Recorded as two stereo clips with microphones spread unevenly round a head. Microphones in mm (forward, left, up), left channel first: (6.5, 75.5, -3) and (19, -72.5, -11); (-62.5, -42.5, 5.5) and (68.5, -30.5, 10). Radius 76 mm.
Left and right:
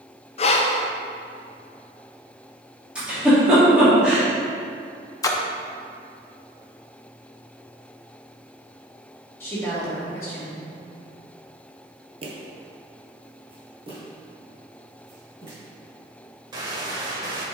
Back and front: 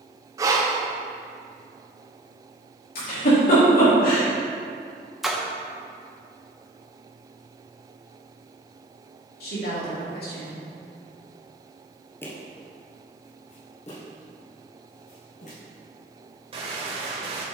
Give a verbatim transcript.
She bowed her question.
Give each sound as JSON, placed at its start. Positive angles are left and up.
{"t": 0.4, "sound": "breathing", "azimuth_deg": 65, "distance_m": 0.6}
{"t": 3.0, "sound": "a giggle", "azimuth_deg": -170, "distance_m": 2.5}
{"t": 5.2, "sound": "a splash", "azimuth_deg": 85, "distance_m": 0.7}
{"t": 9.4, "sound": "a woman speaking", "azimuth_deg": 170, "distance_m": 2.5}
{"t": 12.2, "sound": "footsteps", "azimuth_deg": -105, "distance_m": 1.4}
{"t": 16.5, "sound": "a gunshot", "azimuth_deg": -25, "distance_m": 1.5}